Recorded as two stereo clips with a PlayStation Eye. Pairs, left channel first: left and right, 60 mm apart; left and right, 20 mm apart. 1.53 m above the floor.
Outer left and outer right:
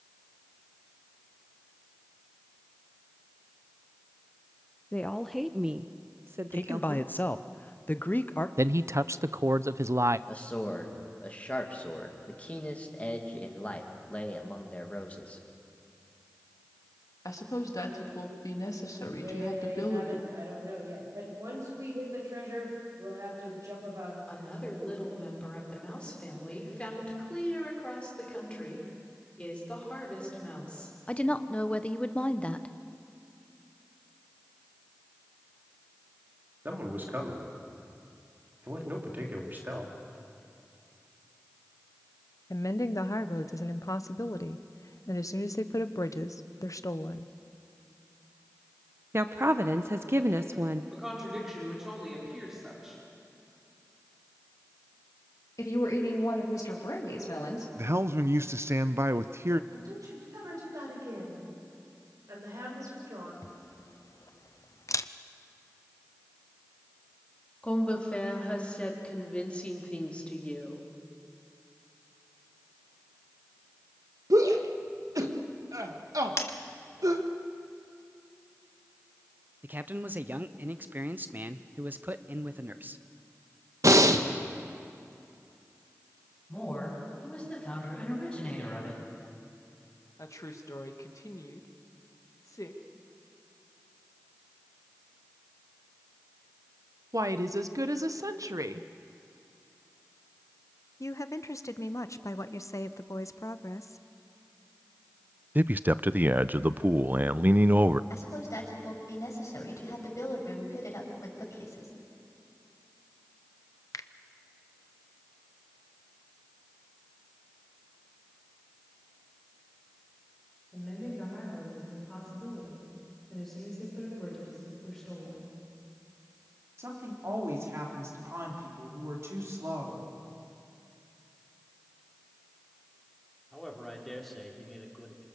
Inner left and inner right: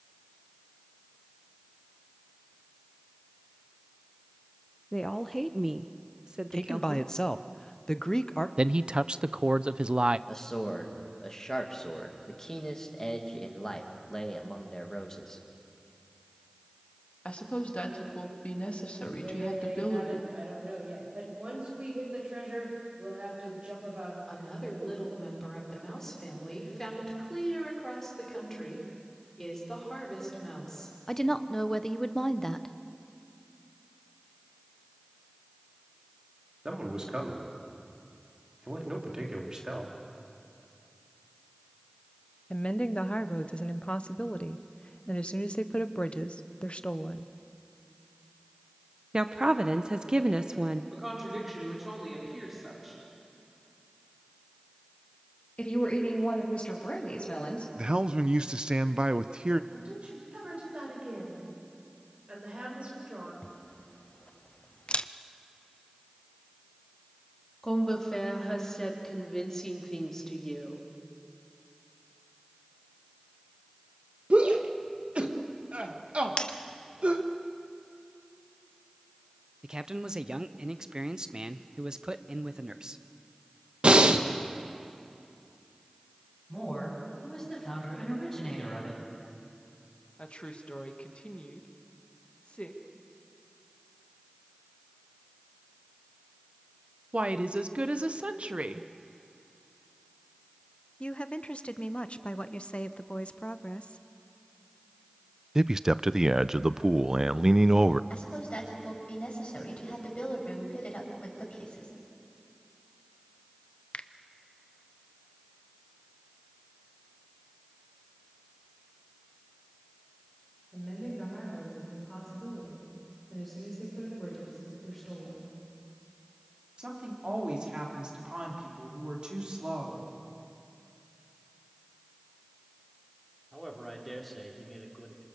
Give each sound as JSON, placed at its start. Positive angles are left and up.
{"t": 4.9, "sound": "a woman speaking", "side_deg": 25, "distance_m": 0.7}
{"t": 6.5, "sound": "a man speaking", "side_deg": 30, "distance_m": 0.8}
{"t": 8.6, "sound": "a man speaking", "side_deg": -55, "distance_m": 0.6}
{"t": 10.3, "sound": "a man speaking", "side_deg": 25, "distance_m": 2.5}
{"t": 17.2, "sound": "a woman speaking", "side_deg": 90, "distance_m": 3.0}
{"t": 19.2, "sound": "a woman speaking", "side_deg": -65, "distance_m": 7.5}
{"t": 24.3, "sound": "a woman speaking", "side_deg": 20, "distance_m": 5.5}
{"t": 31.1, "sound": "a woman speaking", "side_deg": 20, "distance_m": 1.0}
{"t": 36.6, "sound": "a man speaking", "side_deg": -35, "distance_m": 3.5}
{"t": 42.5, "sound": "a woman speaking", "side_deg": 70, "distance_m": 1.0}
{"t": 49.1, "sound": "a woman speaking", "side_deg": -45, "distance_m": 0.8}
{"t": 50.9, "sound": "a woman speaking", "side_deg": -5, "distance_m": 5.0}
{"t": 55.6, "sound": "a woman speaking", "side_deg": 85, "distance_m": 2.5}
{"t": 57.8, "sound": "a man speaking", "side_deg": -50, "distance_m": 0.6}
{"t": 59.7, "sound": "a woman speaking", "side_deg": -90, "distance_m": 8.0}
{"t": 63.4, "sound": "a camera shutter", "side_deg": 65, "distance_m": 0.7}
{"t": 67.6, "sound": "a woman speaking", "side_deg": 20, "distance_m": 3.5}
{"t": 74.3, "sound": "a shout", "side_deg": -80, "distance_m": 1.9}
{"t": 76.4, "sound": "breaking glass", "side_deg": 55, "distance_m": 1.4}
{"t": 79.6, "sound": "a man speaking", "side_deg": -35, "distance_m": 0.9}
{"t": 83.8, "sound": "breathing", "side_deg": -65, "distance_m": 1.2}
{"t": 86.5, "sound": "a woman speaking", "side_deg": 15, "distance_m": 9.5}
{"t": 90.2, "sound": "a woman speaking", "side_deg": 70, "distance_m": 2.0}
{"t": 97.1, "sound": "a woman speaking", "side_deg": -75, "distance_m": 1.0}
{"t": 101.0, "sound": "a woman speaking", "side_deg": 65, "distance_m": 0.8}
{"t": 105.5, "sound": "a man speaking", "side_deg": -30, "distance_m": 0.5}
{"t": 108.1, "sound": "a woman speaking", "side_deg": 70, "distance_m": 6.5}
{"t": 113.9, "sound": "a finger snap", "side_deg": 75, "distance_m": 0.7}
{"t": 120.7, "sound": "a woman speaking", "side_deg": 5, "distance_m": 6.5}
{"t": 126.8, "sound": "a woman speaking", "side_deg": -50, "distance_m": 4.0}
{"t": 133.5, "sound": "a man speaking", "side_deg": 5, "distance_m": 3.5}